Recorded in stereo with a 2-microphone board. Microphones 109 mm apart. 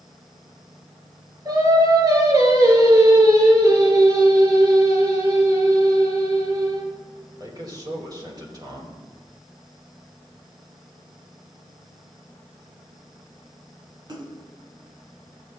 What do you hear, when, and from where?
1.4 s singing: 40° right (ahead or behind), 4 m
7.4 s a man speaking: 40° right (ahead or behind), 2.5 m
14.1 s a splash: 40° right (ahead or behind), 1.4 m